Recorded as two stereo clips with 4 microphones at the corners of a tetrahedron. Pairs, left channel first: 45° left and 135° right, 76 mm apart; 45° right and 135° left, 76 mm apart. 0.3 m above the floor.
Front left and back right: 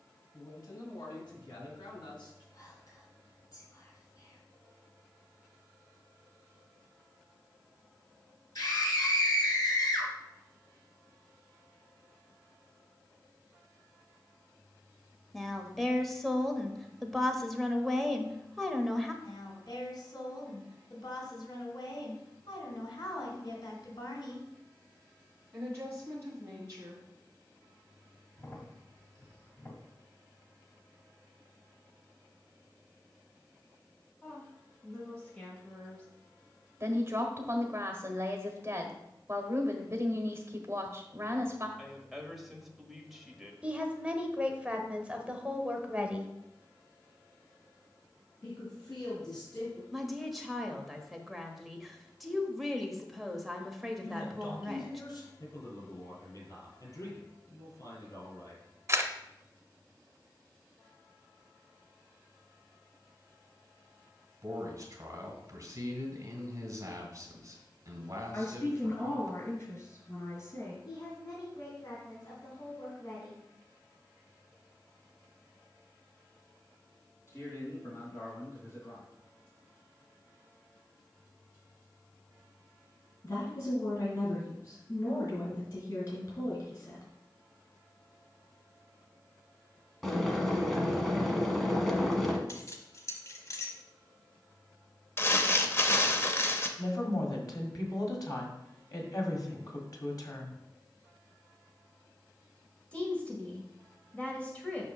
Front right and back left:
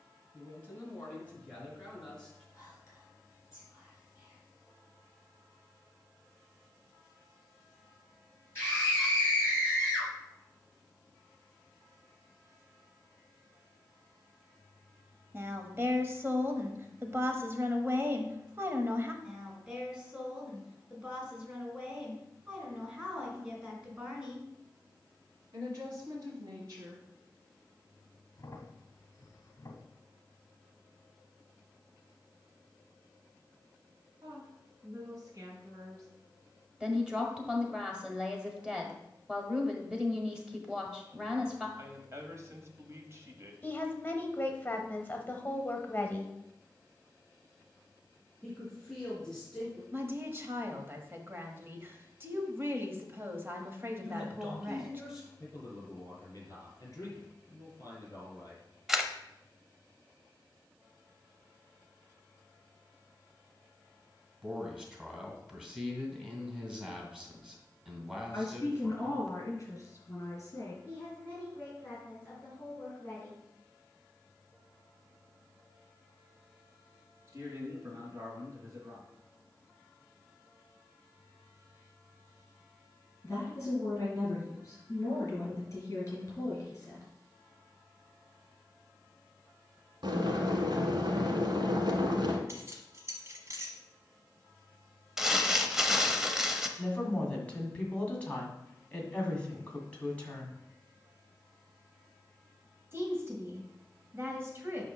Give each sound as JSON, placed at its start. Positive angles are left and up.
{"t": 0.3, "sound": "a man speaking", "azimuth_deg": 10, "distance_m": 2.5}
{"t": 2.5, "sound": "whispering", "azimuth_deg": 5, "distance_m": 4.0}
{"t": 8.6, "sound": "a scream", "azimuth_deg": 15, "distance_m": 4.0}
{"t": 15.3, "sound": "a woman speaking", "azimuth_deg": 130, "distance_m": 1.0}
{"t": 19.2, "sound": "a woman speaking", "azimuth_deg": 60, "distance_m": 2.5}
{"t": 25.5, "sound": "a woman speaking", "azimuth_deg": 175, "distance_m": 1.9}
{"t": 28.4, "sound": "a crack", "azimuth_deg": -10, "distance_m": 1.4}
{"t": 34.2, "sound": "a woman speaking", "azimuth_deg": 115, "distance_m": 1.9}
{"t": 36.8, "sound": "a woman speaking", "azimuth_deg": -150, "distance_m": 1.4}
{"t": 41.8, "sound": "a woman speaking", "azimuth_deg": 140, "distance_m": 1.1}
{"t": 43.6, "sound": "a woman speaking", "azimuth_deg": -75, "distance_m": 1.0}
{"t": 48.4, "sound": "a woman speaking", "azimuth_deg": 35, "distance_m": 3.0}
{"t": 49.9, "sound": "a woman speaking", "azimuth_deg": 135, "distance_m": 1.0}
{"t": 54.0, "sound": "a man speaking", "azimuth_deg": 50, "distance_m": 3.0}
{"t": 55.4, "sound": "a man speaking", "azimuth_deg": 0, "distance_m": 3.5}
{"t": 58.9, "sound": "a camera shutter", "azimuth_deg": -145, "distance_m": 0.6}
{"t": 64.4, "sound": "a man speaking", "azimuth_deg": -150, "distance_m": 1.9}
{"t": 68.3, "sound": "a woman speaking", "azimuth_deg": 0, "distance_m": 3.0}
{"t": 70.8, "sound": "a woman speaking", "azimuth_deg": 20, "distance_m": 3.0}
{"t": 77.3, "sound": "a man speaking", "azimuth_deg": 90, "distance_m": 1.8}
{"t": 83.2, "sound": "a woman speaking", "azimuth_deg": 10, "distance_m": 4.0}
{"t": 90.0, "sound": "boiling", "azimuth_deg": 135, "distance_m": 1.2}
{"t": 92.5, "sound": "keys jangling", "azimuth_deg": 90, "distance_m": 1.2}
{"t": 95.2, "sound": "crumpling", "azimuth_deg": 60, "distance_m": 0.7}
{"t": 96.8, "sound": "a woman speaking", "azimuth_deg": 25, "distance_m": 1.8}
{"t": 102.9, "sound": "a woman speaking", "azimuth_deg": 105, "distance_m": 1.7}